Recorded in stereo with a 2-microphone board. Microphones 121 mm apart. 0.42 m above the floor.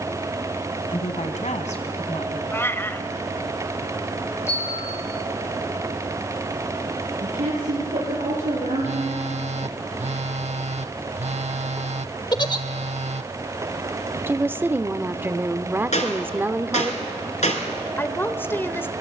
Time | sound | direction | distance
0.9 | a woman speaking | 75° left (ahead or behind) | 3 m
2.5 | a cat meowing | 20° left (ahead or behind) | 0.8 m
4.5 | a bell | 20° left (ahead or behind) | 10 m
7.2 | a woman speaking | 80° right | 8 m
8.8 | a phone buzzing | 65° right (ahead or behind) | 0.5 m
12.3 | a giggle | 40° left (ahead or behind) | 1.2 m
14.3 | a woman speaking | 15° right (ahead or behind) | 0.8 m
15.9 | a gunshot | 75° left (ahead or behind) | 3.5 m
18.0 | a woman speaking | 20° left (ahead or behind) | 1.2 m